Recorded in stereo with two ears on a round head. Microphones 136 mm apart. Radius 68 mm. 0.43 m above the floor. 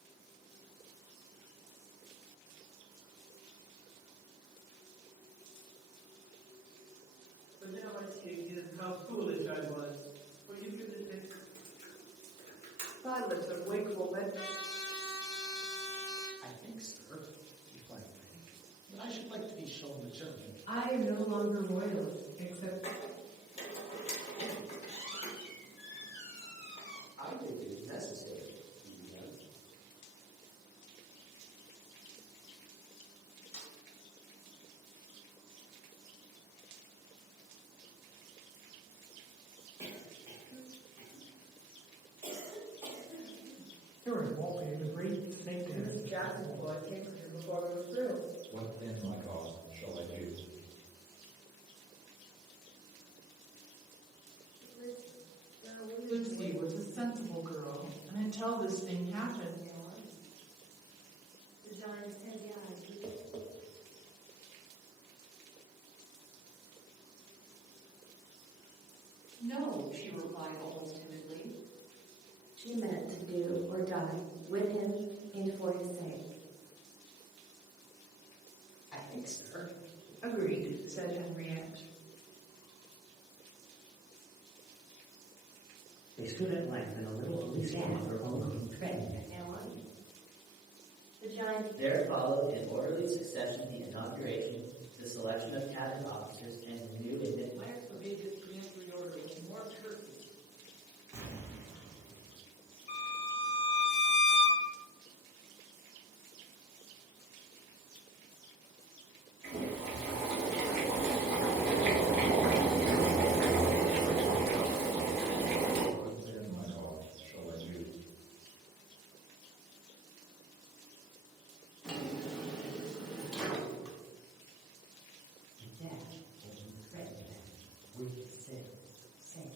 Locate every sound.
7.6 s a man speaking: 20° right (ahead or behind), 1.2 m
11.3 s typing on a keyboard: 50° right (ahead or behind), 1.7 m
13.0 s a woman speaking: 15° left (ahead or behind), 0.8 m
14.3 s a trumpet: 80° left, 0.7 m
16.4 s a man speaking: 5° left (ahead or behind), 0.9 m
20.7 s a woman speaking: 35° left (ahead or behind), 1.5 m
22.8 s a squeak: 45° left (ahead or behind), 0.8 m
27.2 s a man speaking: 50° right (ahead or behind), 1.9 m
33.5 s a snare drum: 20° left (ahead or behind), 1.0 m
39.8 s a cough: 20° right (ahead or behind), 0.9 m
44.0 s a man speaking: 15° left (ahead or behind), 1.0 m
45.7 s a woman speaking: 50° right (ahead or behind), 1.8 m
48.5 s a man speaking: 30° right (ahead or behind), 1.1 m
54.6 s a woman speaking: 20° left (ahead or behind), 0.9 m
56.1 s a woman speaking: 5° left (ahead or behind), 0.9 m
59.6 s a woman speaking: 55° right (ahead or behind), 1.9 m
63.0 s tapping: 5° right (ahead or behind), 0.6 m
69.4 s a woman speaking: centre (ahead or behind), 1.5 m
72.6 s a woman speaking: 30° right (ahead or behind), 1.0 m
78.9 s a man speaking: 5° left (ahead or behind), 1.2 m
80.2 s a woman speaking: 20° left (ahead or behind), 1.0 m
86.2 s a man speaking: 20° left (ahead or behind), 0.8 m
87.5 s a woman speaking: 50° right (ahead or behind), 1.7 m
89.3 s a woman speaking: 40° right (ahead or behind), 1.7 m
91.8 s a man speaking: 60° right (ahead or behind), 1.8 m
97.5 s a man speaking: 5° right (ahead or behind), 1.1 m
101.1 s an explosion: 20° right (ahead or behind), 1.0 m
102.9 s a violin: 45° left (ahead or behind), 0.7 m
109.4 s boiling: 75° right (ahead or behind), 1.2 m
116.0 s a man speaking: 45° right (ahead or behind), 1.9 m
121.8 s a drawer: centre (ahead or behind), 0.7 m
125.6 s a woman speaking: 20° left (ahead or behind), 1.3 m